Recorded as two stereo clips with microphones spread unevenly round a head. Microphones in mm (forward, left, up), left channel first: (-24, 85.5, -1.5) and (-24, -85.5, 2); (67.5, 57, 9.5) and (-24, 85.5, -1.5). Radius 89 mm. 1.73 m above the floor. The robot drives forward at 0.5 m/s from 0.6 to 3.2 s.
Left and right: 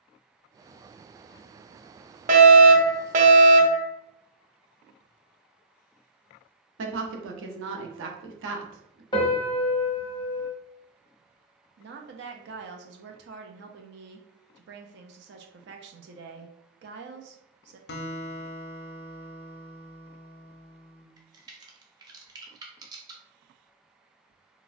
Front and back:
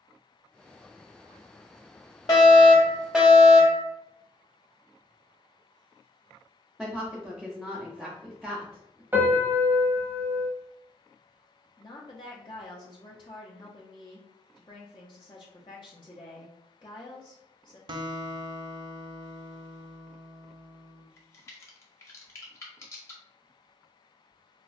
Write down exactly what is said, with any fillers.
My pocketbook is not exactly fat. Not but that Giles has worked hard in helping me to bring things to such perfection today. Giles said...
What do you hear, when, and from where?
2.3 s a fire alarm: 65° right, 0.6 m; by 3.9 s 125° right, 0.6 m
6.8 s a woman speaking: 105° right, 0.7 m
9.1 s a piano: 105° left, 0.8 m
11.8 s a woman speaking: 70° right, 0.6 m
17.9 s a guitar: 120° left, 0.5 m
21.2 s a crack: 40° right, 0.5 m